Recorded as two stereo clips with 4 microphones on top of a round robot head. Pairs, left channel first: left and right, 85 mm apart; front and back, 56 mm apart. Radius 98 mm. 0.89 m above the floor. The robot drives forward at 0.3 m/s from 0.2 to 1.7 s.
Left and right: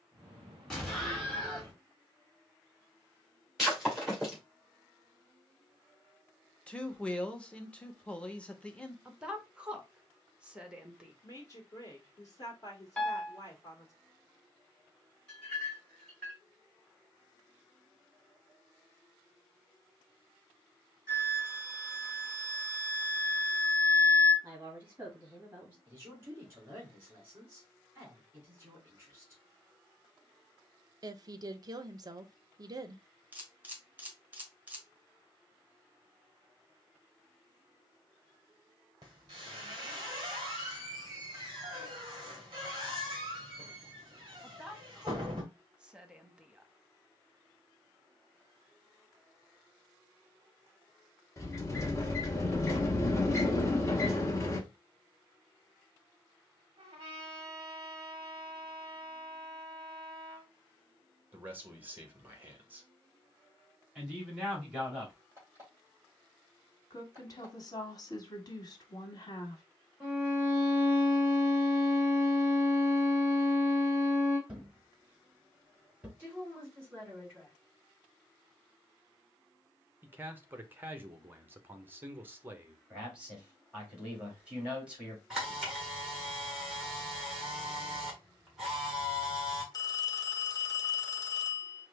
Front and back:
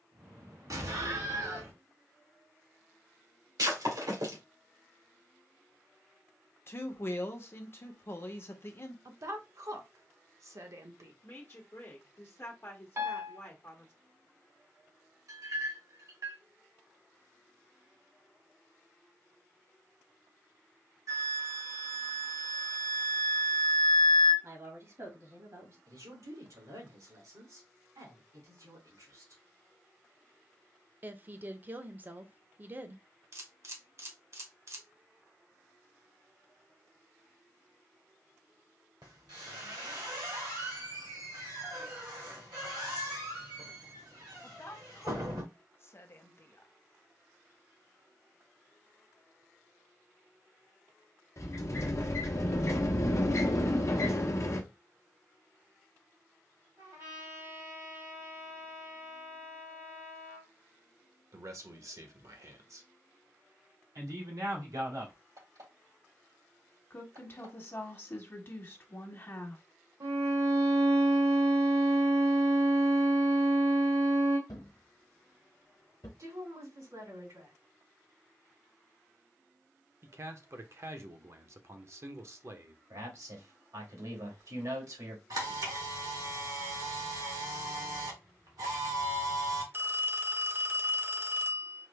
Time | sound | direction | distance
0.7 | an explosion | 175° left | 2.5 m
3.6 | breaking glass | straight behind | 2 m
6.7 | a man speaking | 20° left | 0.9 m
9.1 | a woman speaking | 165° right | 1.0 m
11.2 | a woman speaking | 55° left | 1.4 m
13.0 | a piano | 170° left | 1.0 m
15.3 | a clink | 175° left | 1.9 m
21.1 | a flute | 150° right | 2.5 m
24.4 | a woman speaking | 155° right | 1.8 m
25.9 | a man speaking | 155° right | 2.5 m
31.0 | a woman speaking | 125° right | 0.5 m
33.3 | a camera shutter | 155° right | 1.2 m
39.0 | a squeak | 140° right | 0.8 m
44.4 | a woman speaking | 15° right | 1.0 m
51.4 | a sliding door | 35° left | 0.8 m
56.8 | a trumpet | 140° right | 1.0 m
61.3 | a man speaking | 160° right | 1.0 m
64.0 | a man speaking | 170° right | 2 m
65.4 | an alarm clock | 150° right | 3 m
66.9 | a woman speaking | 50° left | 1.4 m
70.0 | a violin | 165° right | 1.9 m
74.5 | a thud | 20° right | 0.8 m
76.2 | a woman speaking | 165° right | 3.5 m
80.0 | a man speaking | 150° right | 0.7 m
82.9 | a man speaking | 165° right | 2.0 m
85.3 | a camera shutter | 175° right | 1.5 m
89.7 | a phone ringing | 135° left | 0.8 m